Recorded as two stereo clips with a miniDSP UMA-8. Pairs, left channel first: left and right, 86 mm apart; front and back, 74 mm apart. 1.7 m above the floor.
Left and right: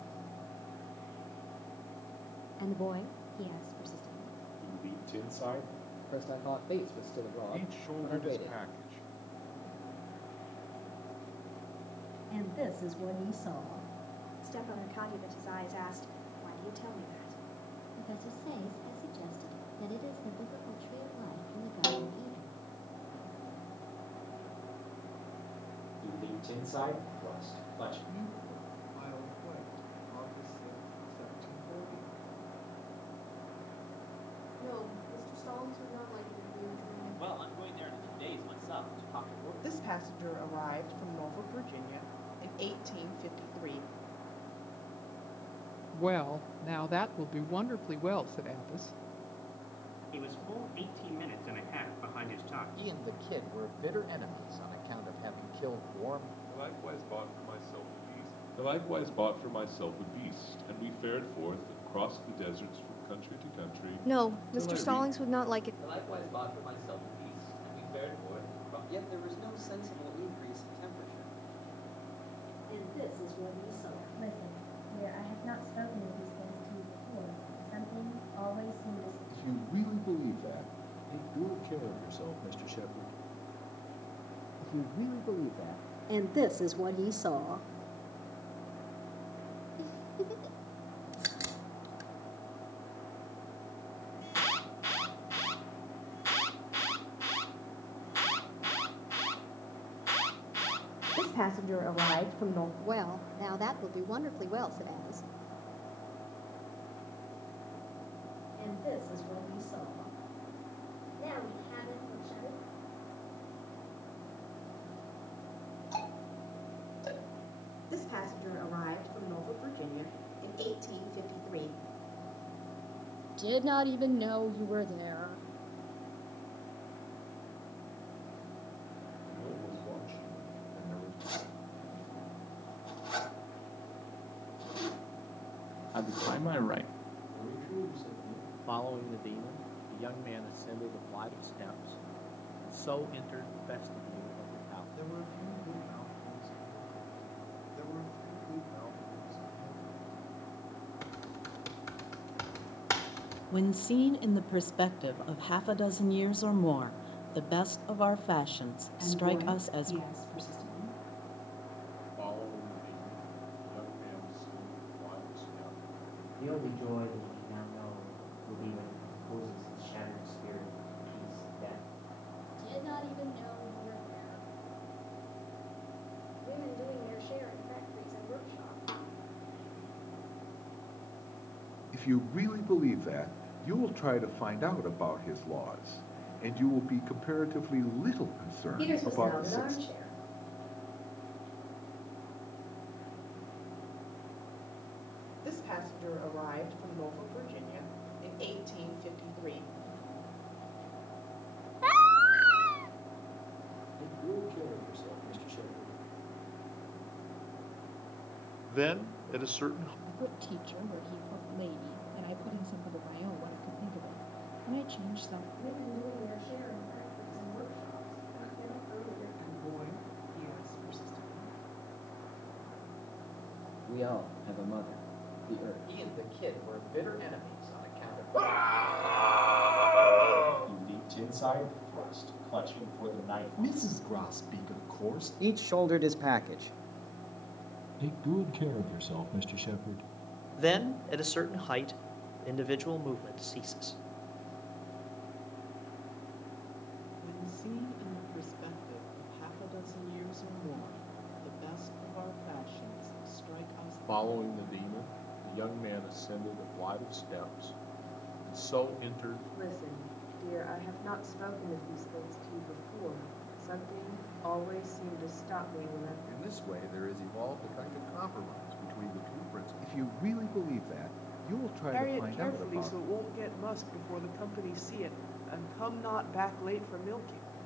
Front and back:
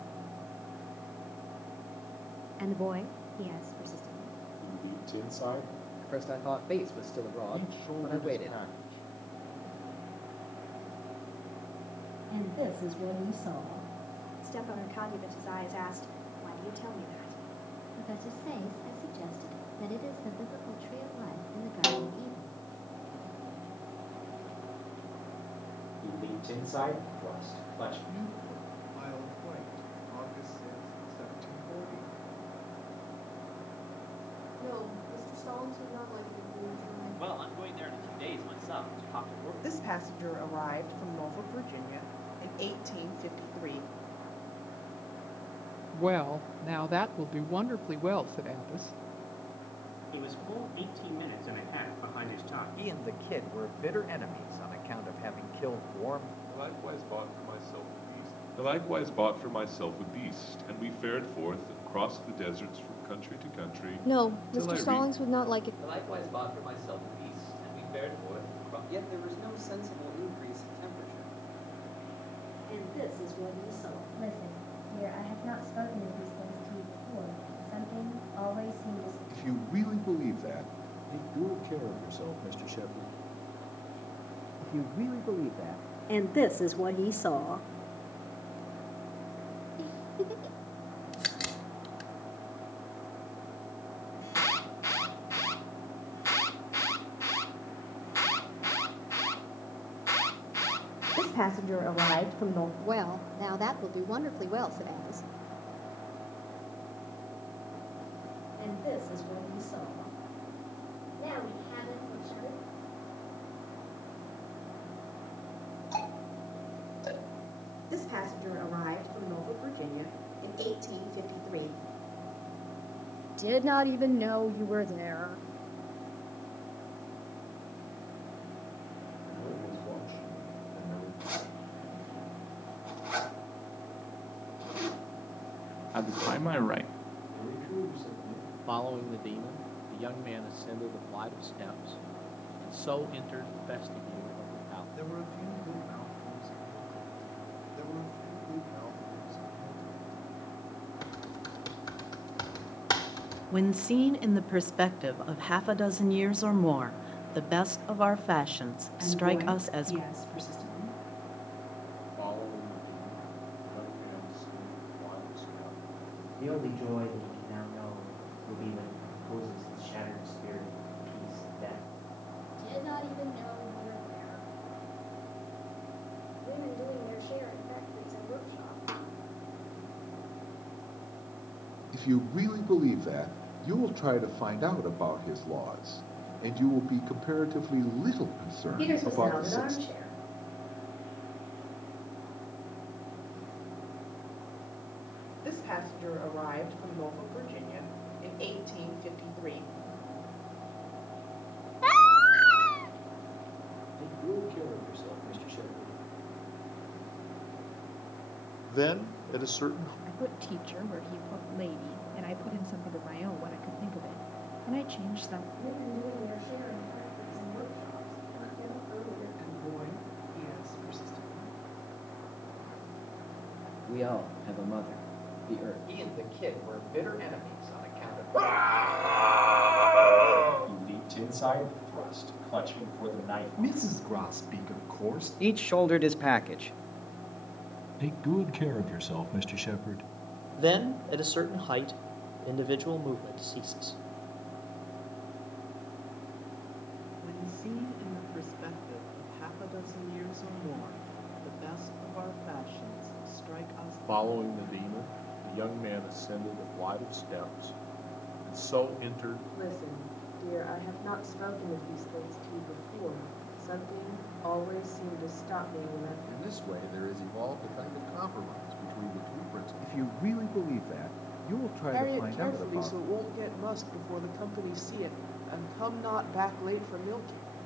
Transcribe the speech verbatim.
And the boy? He asked persistently. You reached inside? At first I thought Bates was still abroad, but I waited. And this is what we saw. Stepan Arkadyevich, his eyes asked, "Why do you tell me that?" Professor says I suggested that it is the biblical tree of life in the Garden of Eden. You leaped inside? What? But beautiful, mild white. August sixth, seventeen forty. No, Mister Stallings would not like it if we were tonight. Well, I'm going there in a few days myself to talk to work. This passenger arrived from Norfolk, Virginia in eighteen fifty-three. Well, now that will do wonderfully well, said Athos. He was full eighteen minutes and a half behind his time. He and the kid were bitter enemies on account of having killed Warm. I likewise bought for myself a beast. I likewise bought for myself a beast, and we fared forth and crossed the deserts from country to country. No, Mister Stallings would not like it. I likewise bought for myself a beast, and we fared forth and crossed. Yet there was no sensible increase in temperature. And this is what we saw. Listen. I have not spoken of these things to you before. Some things always seem to... If you really believe that, take good care of yourself, Mister Shepherd. If you really believe that... And this is what he saw. This passenger arrived from North... Well, now that will do wonderfully well, said Athos. And this is what we saw. Now we have it from Shepard. This passenger arrived from Norfolk, Virginia in eighteen fifty-three. Did not even know you were there. At the time I write. Following the demon, the young man ascended a flight of steps and so entered the vestibule of the palace. There were a few good mouthfuls. There were a few good mouthfuls. When seen in the perspective of half a dozen years or more, the best of our fashions and strike boy, us as yes, persistently. Following the demon, the young man ascended a flight of steps. The only joy that we can now know will be when he composes his shattered spirit in peace and death. Did not even know we were there. Women doing their share in factories and workshops. If you really believe that, you will try to find out about his laws, and you will be comparatively little concerned Peters about the armchair. This passenger arrived from Norfolk, Virginia in eighteen fifty-three. Take good care of yourself, Mister Shepherd. Then, at a certain... I put teacher where he put lady, and I put in something of my own when I could think of it. And I changed some. Women doing their share in factories and workshops. And get up earlier. And boy, he asked persistently. We all have a mother. The earth. He and the kid were bitter enemies on account of... You leaped inside, thrust, clutching for the knife. Missus Grosbeak, of course. Each shouldered his package. Take good care of yourself, Mister Shepherd. Then, at a certain height, individual movement ceases. When seen in the perspective of half a dozen years or more, the best of our fashions strike us... Following the demon, the young man ascended a flight of steps, and so entered... Listen, dear, I have not spoken of these things to you before. Something always seemed to stop me when I... In this way, there is evolved a kind of compromise between the two principles. If you really believe that, you will try Carry to find out about... Carry it carefully so it won't get musk before the company see it, and come not back late for milking.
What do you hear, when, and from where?
2.6 s a woman speaking: 105° left, 0.5 m; by 4.4 s 125° left, 1.5 m
4.6 s a man speaking: 30° left, 3.5 m
6.0 s a man speaking: 85° left, 0.9 m
7.5 s a man speaking: 5° left, 1.4 m
12.3 s a woman speaking: 175° left, 1.4 m
14.4 s a woman speaking: 65° left, 3.5 m
18.0 s a woman speaking: 70° left, 1.7 m
21.8 s a snare drum: 100° left, 1.6 m
26.0 s a man speaking: 70° left, 4 m
28.1 s a woman speaking: 95° left, 3 m
34.6 s a woman speaking: 130° left, 5 m
37.2 s a man speaking: 105° left, 3.5 m
39.6 s a woman speaking: 55° left, 1.9 m
45.9 s a woman speaking: 140° left, 0.5 m
50.1 s a man speaking: 30° left, 3 m
52.8 s a man speaking: 60° right, 0.9 m
56.5 s a man speaking: 145° left, 3 m
58.6 s a man speaking: 80° left, 1.9 m
64.0 s a woman speaking: 5° left, 0.5 m
65.8 s a man speaking: 95° left, 8.5 m
68.9 s a man speaking: 125° left, 3 m
72.7 s a woman speaking: 80° left, 4 m
74.2 s a woman speaking: 90° left, 8 m
79.3 s a man speaking: 85° left, 2 m
81.1 s a man speaking: 135° left, 1.3 m
84.6 s a man speaking: 120° left, 0.5 m
86.1 s a woman speaking: 60° right, 0.8 m
89.8 s a giggle: 125° left, 0.9 m
91.1 s a crack: 80° right, 1.6 m
94.2 s an alarm: 45° left, 1.5 m
101.2 s a woman speaking: 45° left, 0.9 m
102.8 s a woman speaking: 135° right, 0.7 m
108.6 s a woman speaking: 50° left, 9 m
111.2 s a woman speaking: 45° left, 6 m
115.9 s ticking: 45° left, 7 m
117.9 s a woman speaking: 140° left, 5 m
123.4 s a woman speaking: 125° right, 0.6 m
129.3 s a man speaking: 40° left, 3 m
131.2 s a zipper: 110° left, 5.5 m
135.9 s a man speaking: 80° left, 1.4 m
137.3 s a man speaking: 65° left, 7 m
138.7 s a man speaking: 125° left, 0.6 m
144.9 s a man speaking: 75° left, 2.5 m
147.8 s a man speaking: 140° left, 3 m
151.0 s typing on a keyboard: 30° left, 1.9 m
153.5 s a woman speaking: 105° left, 0.6 m
159.0 s a woman speaking: 95° left, 9 m
162.2 s a man speaking: 40° left, 4 m
166.4 s a man speaking: 95° left, 4 m
172.6 s a woman speaking: 70° left, 9.5 m
176.4 s a woman speaking: 45° left, 6 m
178.9 s a snare drum: 125° left, 1.2 m
181.9 s a man speaking: 155° left, 1.1 m
188.8 s a woman speaking: 75° left, 5.5 m
195.4 s a woman speaking: 70° left, 6 m
201.8 s a baby crying: 50° right, 0.7 m
204.0 s a man speaking: 110° left, 5.5 m
208.7 s a man speaking: 15° right, 0.8 m
210.1 s a woman speaking: 105° right, 0.6 m
215.5 s a woman speaking: 140° left, 4 m
219.4 s a woman speaking: 100° left, 7 m
223.9 s a man speaking: 90° left, 1.5 m
225.9 s a man speaking: 105° left, 7.5 m
228.3 s a scream: 120° left, 7 m
230.7 s a man speaking: 85° left, 9.5 m
233.6 s a man speaking: 110° left, 2.5 m
235.4 s a man speaking: 70° right, 0.6 m
238.0 s a man speaking: 90° right, 1.3 m
240.6 s a man speaking: 175° left, 1.0 m
247.2 s a woman speaking: 115° left, 2.5 m
254.1 s a man speaking: 130° left, 1.2 m
259.5 s a woman speaking: 40° left, 2 m
266.2 s a man speaking: 155° left, 1.8 m
269.8 s a man speaking: 25° right, 0.5 m
271.9 s a woman speaking: 150° left, 1.4 m